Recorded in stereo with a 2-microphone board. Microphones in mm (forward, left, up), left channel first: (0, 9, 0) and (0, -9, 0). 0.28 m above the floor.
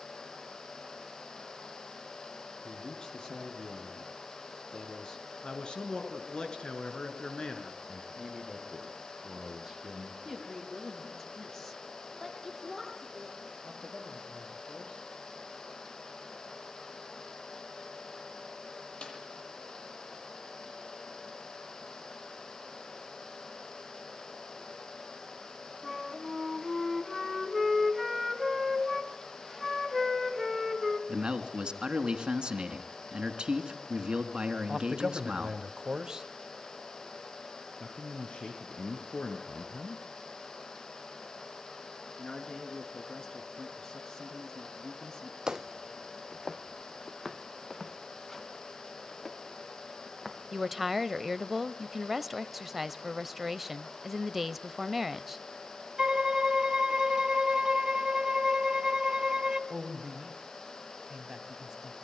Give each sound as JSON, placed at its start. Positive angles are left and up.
{"t": 2.6, "sound": "a man speaking", "side_deg": 40, "distance_m": 7.0}
{"t": 5.4, "sound": "a man speaking", "side_deg": 60, "distance_m": 4.5}
{"t": 7.9, "sound": "a man speaking", "side_deg": 15, "distance_m": 6.0}
{"t": 10.2, "sound": "a woman speaking", "side_deg": 15, "distance_m": 5.5}
{"t": 12.2, "sound": "a woman speaking", "side_deg": 5, "distance_m": 9.5}
{"t": 13.6, "sound": "a man speaking", "side_deg": 75, "distance_m": 6.5}
{"t": 19.0, "sound": "a snare drum", "side_deg": 65, "distance_m": 8.5}
{"t": 25.8, "sound": "a flute", "side_deg": 0, "distance_m": 3.0}
{"t": 31.1, "sound": "a man speaking", "side_deg": -55, "distance_m": 3.0}
{"t": 34.7, "sound": "a man speaking", "side_deg": -40, "distance_m": 1.8}
{"t": 37.8, "sound": "a man speaking", "side_deg": 75, "distance_m": 3.5}
{"t": 42.2, "sound": "a man speaking", "side_deg": 30, "distance_m": 4.0}
{"t": 45.5, "sound": "footsteps", "side_deg": -50, "distance_m": 0.5}
{"t": 50.5, "sound": "a woman speaking", "side_deg": -10, "distance_m": 0.9}
{"t": 56.0, "sound": "a violin", "side_deg": -40, "distance_m": 1.9}
{"t": 59.7, "sound": "a man speaking", "side_deg": -35, "distance_m": 2.5}